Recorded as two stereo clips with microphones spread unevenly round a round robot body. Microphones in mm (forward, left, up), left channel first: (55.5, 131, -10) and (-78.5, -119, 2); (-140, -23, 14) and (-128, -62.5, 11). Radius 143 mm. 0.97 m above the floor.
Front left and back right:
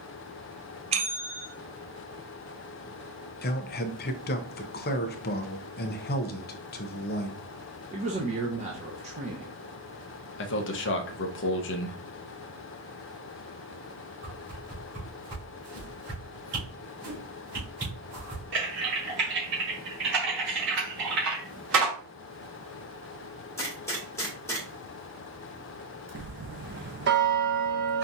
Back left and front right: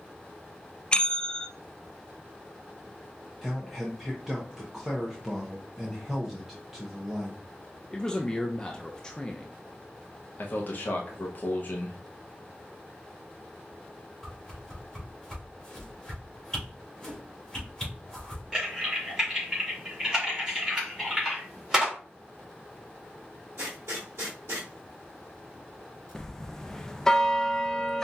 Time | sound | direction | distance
0.9 | a bell | 175° left | 0.6 m
3.4 | a man speaking | 10° left | 0.5 m
7.9 | a man speaking | straight behind | 0.5 m
10.4 | a man speaking | 80° left | 0.5 m
14.2 | a whoosh | 170° right | 2.5 m
18.5 | typing on a keyboard | 155° right | 2.5 m
23.6 | a gunshot | 20° right | 1.3 m
26.1 | a bell | 170° right | 0.7 m